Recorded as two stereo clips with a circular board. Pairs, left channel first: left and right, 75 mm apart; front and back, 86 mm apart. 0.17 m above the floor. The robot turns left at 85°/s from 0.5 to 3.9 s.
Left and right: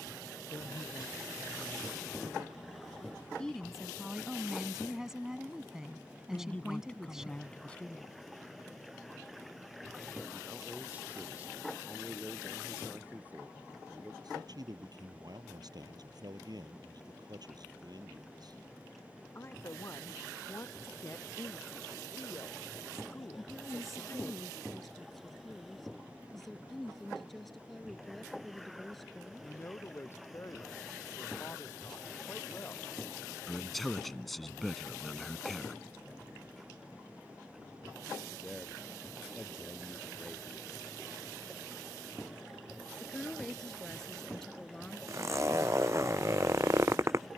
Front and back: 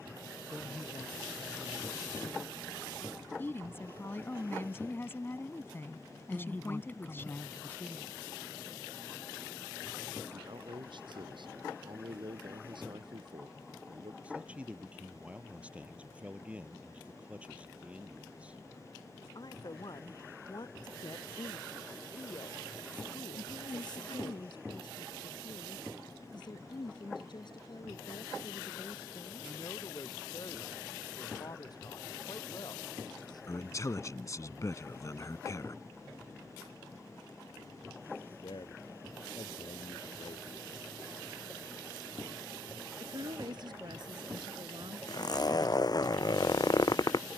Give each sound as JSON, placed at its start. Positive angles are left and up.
{"t": 0.5, "sound": "a man speaking", "azimuth_deg": 90}
{"t": 3.4, "sound": "a woman speaking", "azimuth_deg": 30}
{"t": 6.3, "sound": "a man speaking", "azimuth_deg": 35}
{"t": 10.3, "sound": "a man speaking", "azimuth_deg": -155}
{"t": 14.2, "sound": "a man speaking", "azimuth_deg": -105}
{"t": 19.4, "sound": "a woman speaking", "azimuth_deg": 35}
{"t": 23.4, "sound": "a woman speaking", "azimuth_deg": 5}
{"t": 29.4, "sound": "a man speaking", "azimuth_deg": 35}
{"t": 33.5, "sound": "a man speaking", "azimuth_deg": 5}
{"t": 38.4, "sound": "a man speaking", "azimuth_deg": 5}
{"t": 43.0, "sound": "a woman speaking", "azimuth_deg": 175}
{"t": 45.1, "sound": "a zipper", "azimuth_deg": -40}